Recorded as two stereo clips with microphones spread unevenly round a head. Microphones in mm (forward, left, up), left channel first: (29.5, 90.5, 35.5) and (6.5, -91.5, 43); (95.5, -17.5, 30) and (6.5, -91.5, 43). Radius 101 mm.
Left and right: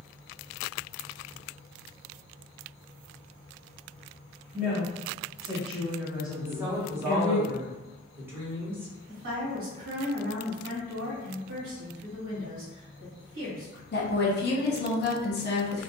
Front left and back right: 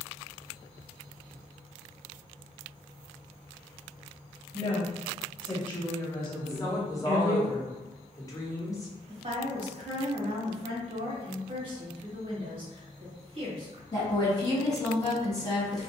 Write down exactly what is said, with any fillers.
No, said Julia resolutely. So it was all over. The dreams. The fire was curling around the front door and bursting through the windows with fierce. That more than a few minutes longer concerned with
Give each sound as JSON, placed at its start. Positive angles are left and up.
{"t": 4.5, "sound": "a woman speaking", "azimuth_deg": -15, "distance_m": 1.2}
{"t": 6.3, "sound": "a woman speaking", "azimuth_deg": -20, "distance_m": 1.0}
{"t": 9.1, "sound": "a woman speaking", "azimuth_deg": -100, "distance_m": 1.0}
{"t": 13.9, "sound": "a woman speaking", "azimuth_deg": 95, "distance_m": 0.9}